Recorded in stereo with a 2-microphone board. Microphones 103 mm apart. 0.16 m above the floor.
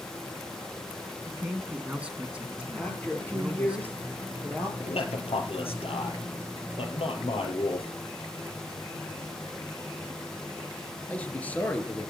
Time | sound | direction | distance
1.3 | a man speaking | 10° right (ahead or behind) | 1.8 m
2.8 | a woman speaking | 15° left (ahead or behind) | 3.5 m
4.8 | a man speaking | 70° left (ahead or behind) | 5 m
11.1 | a man speaking | 15° left (ahead or behind) | 2.5 m